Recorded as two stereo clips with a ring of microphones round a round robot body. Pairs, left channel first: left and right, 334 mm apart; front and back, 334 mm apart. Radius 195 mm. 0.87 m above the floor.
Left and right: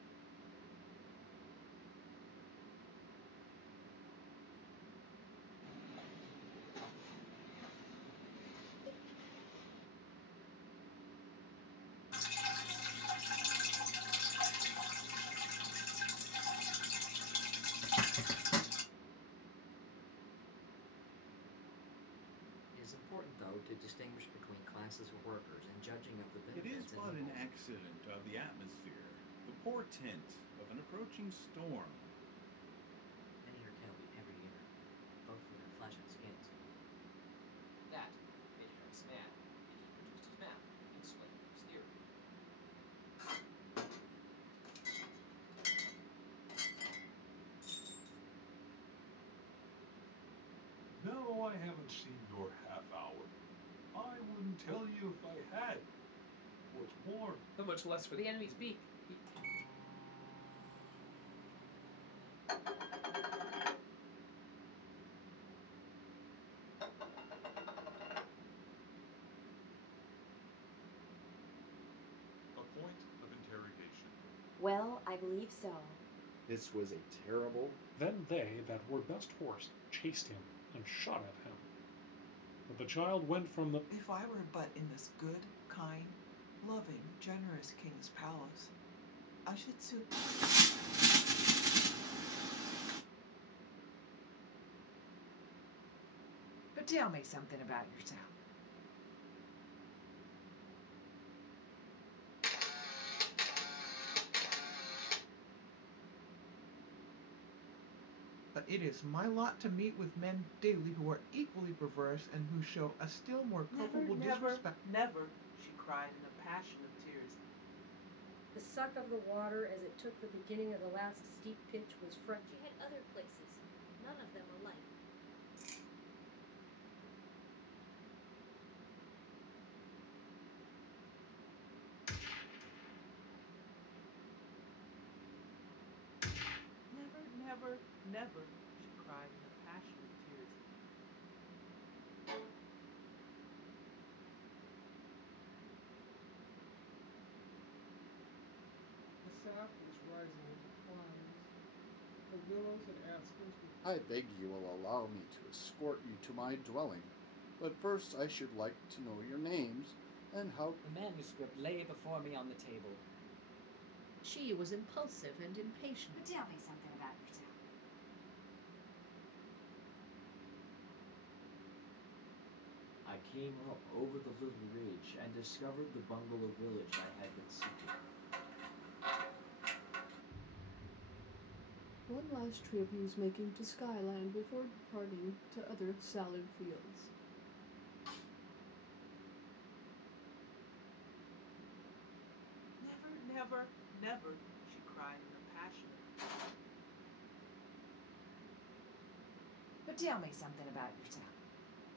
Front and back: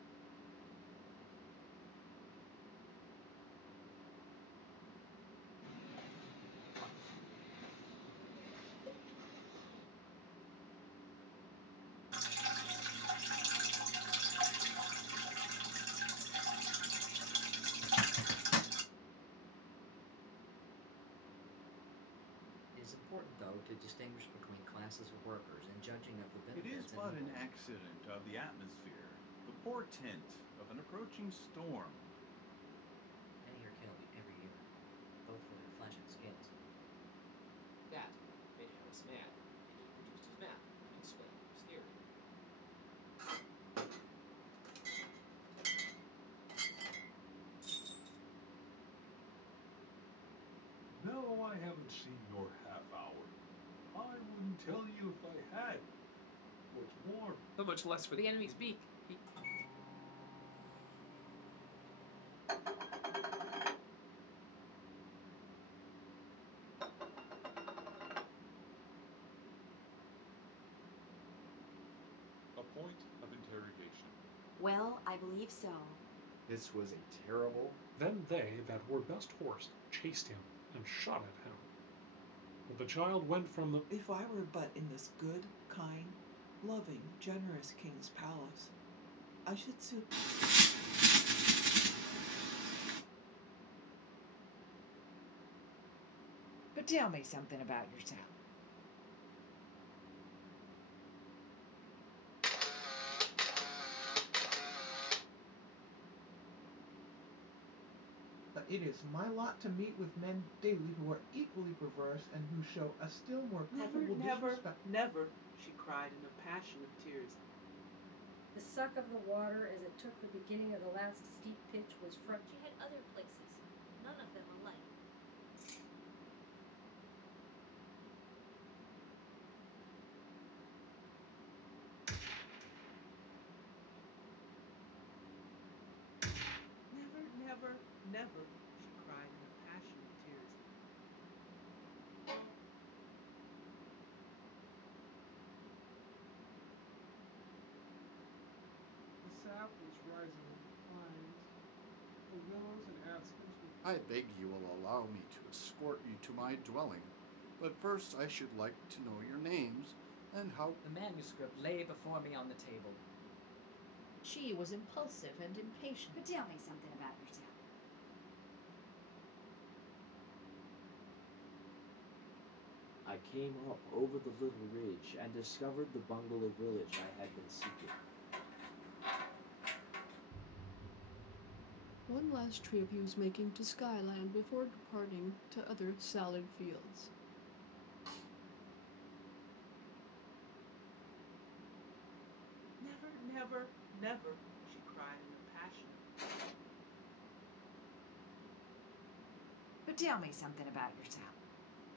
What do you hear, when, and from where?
5.6 s footsteps: 15° right, 1.3 m; by 9.9 s 105° left, 1.6 m
8.9 s a cowbell: 85° left, 0.8 m
12.1 s dripping: 130° left, 1.3 m
17.8 s a zipper: 15° left, 0.9 m
22.7 s a man speaking: 135° left, 1.0 m
26.5 s a man speaking: 80° right, 0.6 m
33.4 s a man speaking: 55° left, 1.2 m
37.9 s a man speaking: 70° left, 1.8 m
43.2 s a clink: 135° left, 0.9 m
47.6 s keys jangling: 95° left, 1.3 m
50.9 s a man speaking: 85° right, 1.3 m
57.6 s a woman speaking: 30° left, 0.7 m
59.3 s a microwave: 80° right, 1.1 m
62.5 s dishes clattering: 100° left, 1.6 m
66.8 s dishes clattering: 90° left, 1.0 m
72.6 s a man speaking: 110° left, 0.9 m
74.6 s a woman speaking: 5° left, 0.9 m
76.5 s a man speaking: 150° right, 0.7 m
78.0 s a man speaking: 140° left, 0.8 m
83.9 s a woman speaking: 110° left, 1.0 m
90.1 s a bird: 165° right, 0.5 m
96.8 s a woman speaking: 55° left, 0.6 m
102.4 s a camera shutter: 85° left, 1.0 m
108.5 s a woman speaking: 105° right, 0.6 m
113.7 s a woman speaking: 80° left, 1.6 m
118.5 s a woman speaking: 135° right, 1.2 m
122.5 s a woman speaking: 155° left, 0.9 m
125.6 s a crack: 75° right, 0.8 m
132.1 s a gunshot: 120° left, 1.3 m
136.9 s a woman speaking: 10° right, 0.6 m
142.3 s a violin: 45° right, 1.0 m
149.2 s a woman speaking: 145° left, 1.2 m
153.8 s a man speaking: 165° left, 0.7 m
160.8 s a man speaking: 30° right, 0.7 m
164.2 s a woman speaking: 55° right, 0.7 m
166.2 s a woman speaking: 55° left, 1.7 m
173.1 s a man speaking: 55° left, 1.6 m
176.9 s scissors: 65° right, 1.2 m
180.3 s an explosion: 175° right, 0.7 m
182.1 s a woman speaking: 10° left, 0.5 m
188.1 s a snare drum: 100° left, 1.4 m
192.8 s a woman speaking: 125° left, 1.4 m
196.2 s a gunshot: 60° left, 0.7 m
199.9 s a woman speaking: 15° left, 0.7 m